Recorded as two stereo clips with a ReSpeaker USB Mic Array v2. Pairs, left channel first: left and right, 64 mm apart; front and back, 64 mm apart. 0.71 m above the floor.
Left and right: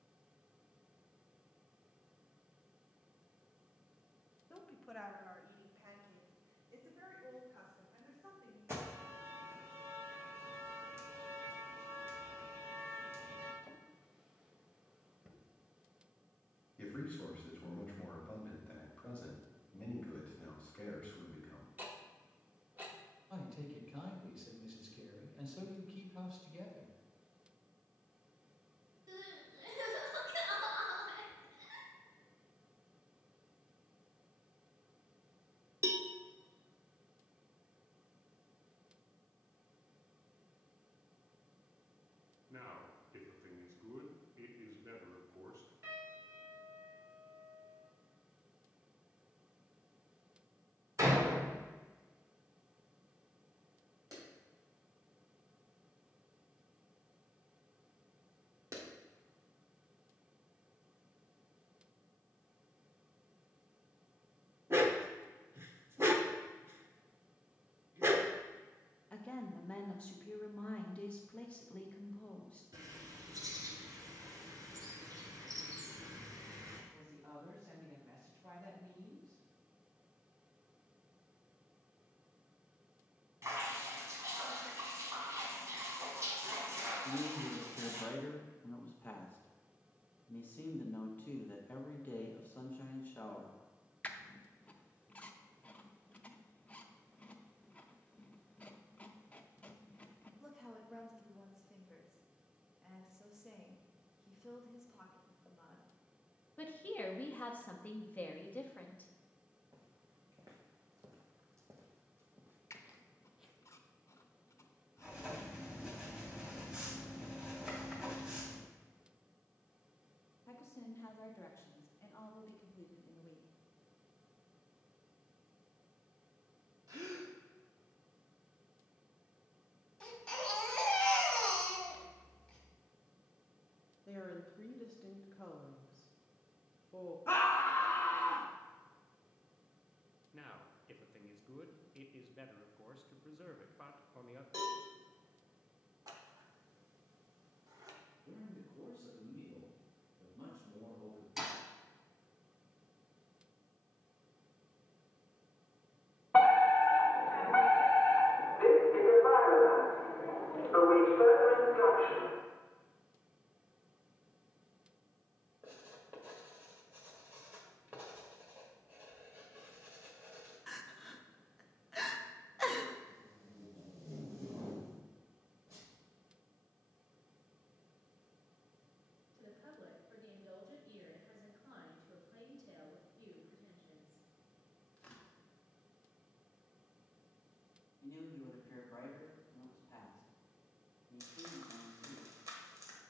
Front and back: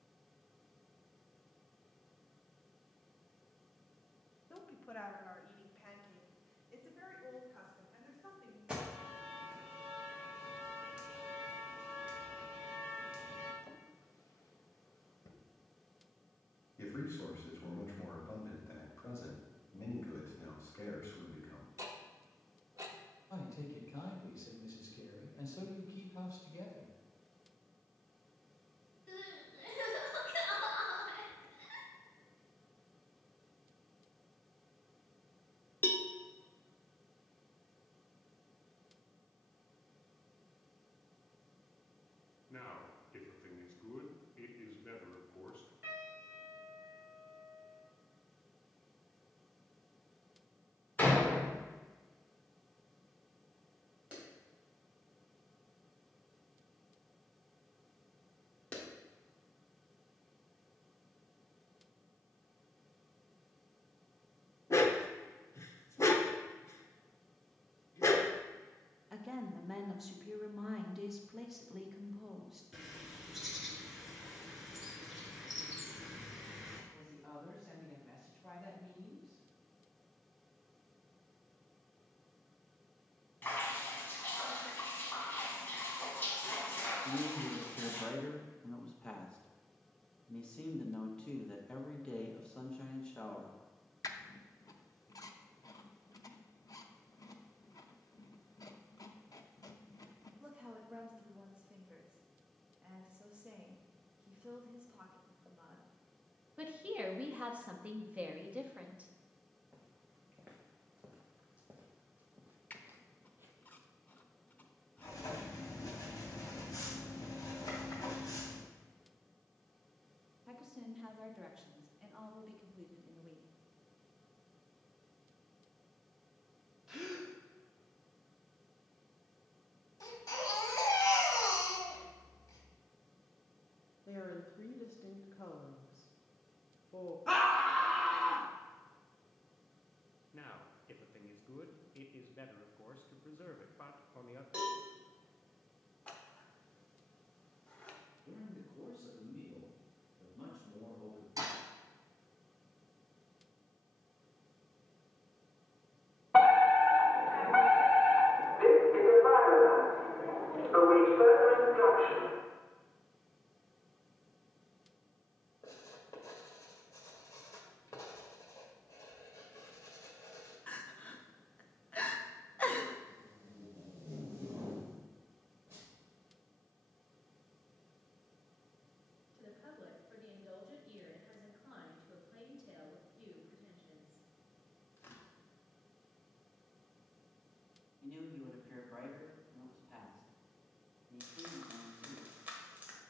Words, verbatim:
Don't be put out on our eating pancakes. It's a very old custom, and there's something If resources were much more abundant than at present, many goods now scarce would become. I take it kindly, said Missus Carey, and so you keep house together. Now, if a thing is good, it is better, of course. Again, the man of superior mind is placidly composed. Was the other sending a message by that means? The evening appeared brighter, and it was past. And he seemed to know, too, that every day of sunshine and shower Look how it runs through one's fingers. And so saying, he filled his pocket with the mud. But here we have something very different. I could soon have our directions, and all will be completed in a week. They are in three distinct colorings. Oh. Now, if a thing is good, it is better, of course, to preserve it. But, on the other... During the course of the meal, with much more open... This is a fire alarm. Await further instruction. To the public, for the indulgent ear, it has inclined to a plain tale with few pretensions. He knew he would appear brighter, and it was past. And he seemed to know, too,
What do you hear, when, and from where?
4.5 s a woman speaking: 50° left, 0.7 m; by 8.6 s 90° right, 3 m
8.7 s an alarm: 115° right, 1.5 m
13.6 s a drawer: 10° right, 0.8 m
16.8 s a man speaking: 25° left, 1.4 m
21.8 s ticking: 150° right, 0.9 m
23.3 s a man speaking: 15° right, 2.0 m
29.1 s crying: 70° right, 2.5 m
35.8 s a cowbell: 55° right, 0.5 m
42.5 s a man speaking: 70° right, 1.5 m
45.8 s a piano: 130° right, 3 m
51.0 s a door slam: 60° right, 1.5 m
54.1 s a clap: 110° right, 3 m
58.7 s a clap: 70° right, 1.5 m
64.7 s a dog barking: 40° right, 0.7 m
69.1 s a woman speaking: 105° left, 0.8 m
72.7 s a bird: 95° right, 1.6 m
76.9 s a woman speaking: 95° right, 2.5 m
83.4 s dripping: 55° right, 1.3 m
87.0 s a man speaking: 65° left, 0.8 m
94.0 s a squeak: 20° left, 0.5 m
100.4 s a woman speaking: 160° right, 1.0 m
106.6 s a woman speaking: 130° left, 0.8 m
109.7 s footsteps: 105° right, 2 m; by 113.5 s 175° right, 0.8 m
112.7 s a squeak: 55° left, 0.5 m
115.0 s writing: 15° right, 2 m
120.5 s a woman speaking: 100° left, 0.9 m
126.9 s a gasp: 100° right, 1.2 m
130.0 s a baby crying: 15° left, 1.4 m
134.1 s a woman speaking: 15° left, 0.6 m
137.3 s a scream: 80° left, 1.0 m
140.3 s a man speaking: 5° right, 0.6 m
144.5 s a cowbell: 105° right, 3 m
146.1 s scissors: 70° right, 0.9 m
148.2 s a man speaking: 90° right, 2 m
151.4 s a thud: 170° right, 1.7 m
156.3 s a fire alarm: 55° left, 1.4 m
165.6 s writing: 30° right, 1.6 m
170.7 s crying: straight ahead, 0.6 m
173.1 s tape being pulled: 130° right, 2 m
179.3 s a woman speaking: 100° right, 2.5 m
185.0 s tearing paper: 30° left, 1.2 m
188.0 s a man speaking: 75° left, 1.4 m
191.2 s frying: 115° right, 1.2 m